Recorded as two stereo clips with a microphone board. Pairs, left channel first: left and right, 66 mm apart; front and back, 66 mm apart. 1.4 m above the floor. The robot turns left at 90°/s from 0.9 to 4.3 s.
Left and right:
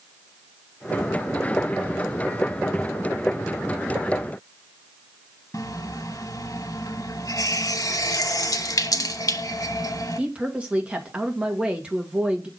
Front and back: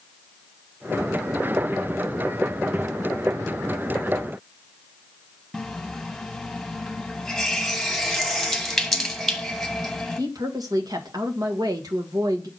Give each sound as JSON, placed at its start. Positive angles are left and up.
{"t": 5.5, "sound": "a running tap", "azimuth_deg": 85, "distance_m": 1.2}
{"t": 10.2, "sound": "a woman speaking", "azimuth_deg": -165, "distance_m": 1.7}